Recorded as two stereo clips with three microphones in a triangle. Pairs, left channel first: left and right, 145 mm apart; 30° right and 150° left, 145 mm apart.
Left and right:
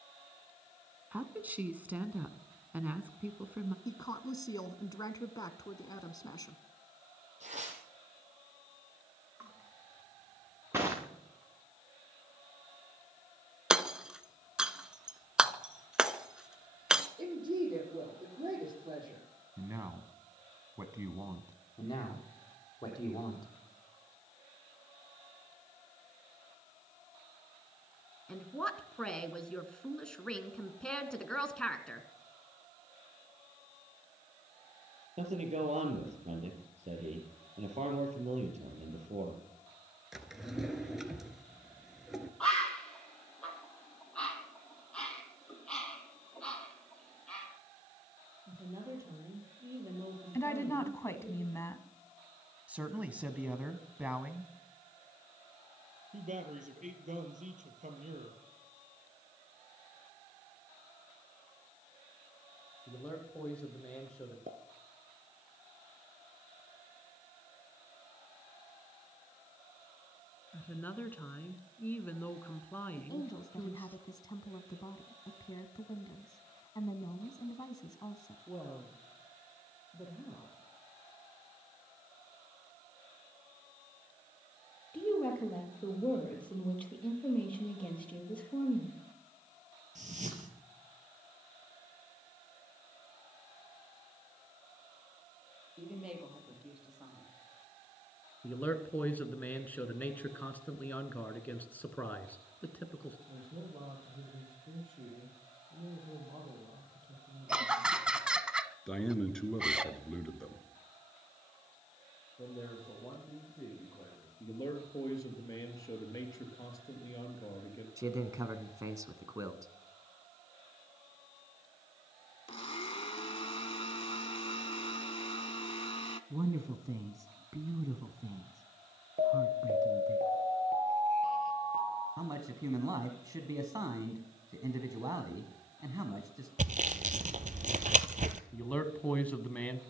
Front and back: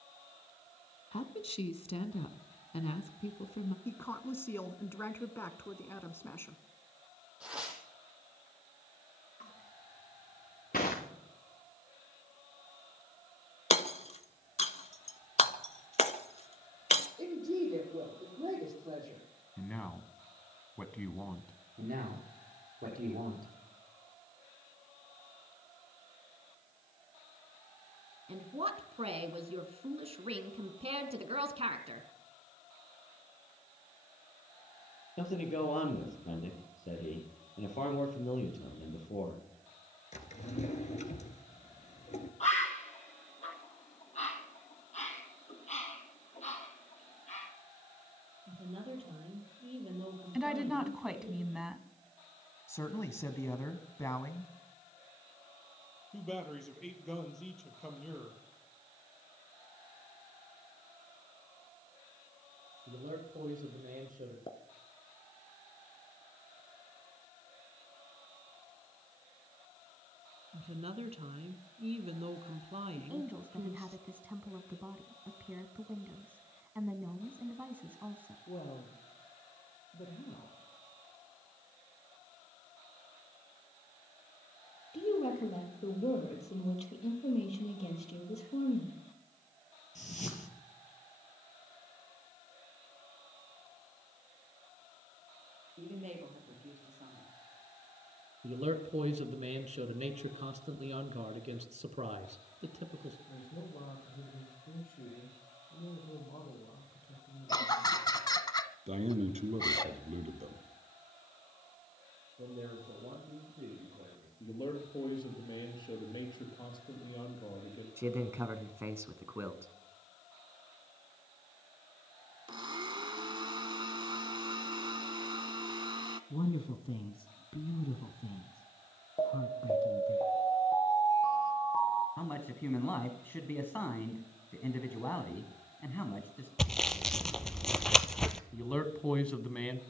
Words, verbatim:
How could she stand up and ask people for money? He caught Lucille and dragged her back toward the Atom Smasher. Indeed it will, the greatest pleasure. Now, what do you want? Now, what do you want? And what, pray, was your foolish ring compared to the girl's character? Nothing to go on with, Krennic, said he, in a far more familiar tone than before. At another time, even more complaining. And I did not quite mean that. Certainly, said the other, bowing. Two batteries of eight guns each have come nearer. The alert poise of the man showed. At another time, even though complying, the angels that inhabit this temple of the body appear at the windows, and the gnomes and devices also. Well, but how? Do you recollect the words in which the information against you was formulated? Even Mabel had refused to sign. The alert poise of the man showed a nature constantly on guard against surprise. The typical... There's no law prohibiting school shooting, and there's no model law protecting... Diane and two others had eluded them. Then there is but one thing to do, Claire. The alert poise of the man showed a nature constantly on guard against... She then covered her face with the quilt. Wonderful things, beautiful things, heartbreaking things. How much of human life should be assigned to individuality, and how much to... The alert poise of the man...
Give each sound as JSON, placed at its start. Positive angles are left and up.
{"t": 1.1, "sound": "a woman speaking", "azimuth_deg": -15, "distance_m": 1.4}
{"t": 3.9, "sound": "a woman speaking", "azimuth_deg": 35, "distance_m": 1.4}
{"t": 7.4, "sound": "tearing paper", "azimuth_deg": -125, "distance_m": 4.5}
{"t": 9.4, "sound": "crushing", "azimuth_deg": -20, "distance_m": 5.5}
{"t": 13.7, "sound": "hammering", "azimuth_deg": -5, "distance_m": 1.1}
{"t": 17.2, "sound": "a woman speaking", "azimuth_deg": -150, "distance_m": 7.5}
{"t": 19.6, "sound": "a man speaking", "azimuth_deg": -95, "distance_m": 1.2}
{"t": 21.8, "sound": "a man speaking", "azimuth_deg": 150, "distance_m": 6.0}
{"t": 28.3, "sound": "a woman speaking", "azimuth_deg": 170, "distance_m": 2.0}
{"t": 35.2, "sound": "a man speaking", "azimuth_deg": -55, "distance_m": 4.5}
{"t": 40.1, "sound": "a drawer", "azimuth_deg": -5, "distance_m": 1.8}
{"t": 42.4, "sound": "a bird", "azimuth_deg": 5, "distance_m": 4.0}
{"t": 48.5, "sound": "a woman speaking", "azimuth_deg": -160, "distance_m": 4.5}
{"t": 50.3, "sound": "a woman speaking", "azimuth_deg": 75, "distance_m": 1.6}
{"t": 52.7, "sound": "a man speaking", "azimuth_deg": -30, "distance_m": 1.1}
{"t": 56.1, "sound": "a man speaking", "azimuth_deg": -115, "distance_m": 3.5}
{"t": 62.9, "sound": "a man speaking", "azimuth_deg": 170, "distance_m": 6.5}
{"t": 64.5, "sound": "a pop", "azimuth_deg": -75, "distance_m": 1.8}
{"t": 70.5, "sound": "a woman speaking", "azimuth_deg": 160, "distance_m": 1.5}
{"t": 73.0, "sound": "a woman speaking", "azimuth_deg": 90, "distance_m": 1.1}
{"t": 78.5, "sound": "a woman speaking", "azimuth_deg": 0, "distance_m": 4.5}
{"t": 84.9, "sound": "a woman speaking", "azimuth_deg": 10, "distance_m": 5.5}
{"t": 90.0, "sound": "a whoosh", "azimuth_deg": -60, "distance_m": 4.0}
{"t": 95.8, "sound": "a woman speaking", "azimuth_deg": -175, "distance_m": 6.5}
{"t": 98.4, "sound": "a man speaking", "azimuth_deg": 165, "distance_m": 2.0}
{"t": 103.3, "sound": "a man speaking", "azimuth_deg": -35, "distance_m": 5.5}
{"t": 107.5, "sound": "laughter", "azimuth_deg": -15, "distance_m": 1.3}
{"t": 108.9, "sound": "a man speaking", "azimuth_deg": 175, "distance_m": 2.0}
{"t": 112.4, "sound": "a man speaking", "azimuth_deg": 170, "distance_m": 5.5}
{"t": 114.4, "sound": "a man speaking", "azimuth_deg": 25, "distance_m": 4.0}
{"t": 118.0, "sound": "a man speaking", "azimuth_deg": -145, "distance_m": 1.5}
{"t": 122.5, "sound": "a blender", "azimuth_deg": 115, "distance_m": 0.8}
{"t": 126.3, "sound": "a man speaking", "azimuth_deg": -40, "distance_m": 1.3}
{"t": 129.2, "sound": "an alarm", "azimuth_deg": -95, "distance_m": 4.5}
{"t": 132.2, "sound": "a man speaking", "azimuth_deg": -85, "distance_m": 1.8}
{"t": 136.6, "sound": "sawing", "azimuth_deg": -115, "distance_m": 1.0}
{"t": 138.5, "sound": "a man speaking", "azimuth_deg": 35, "distance_m": 1.5}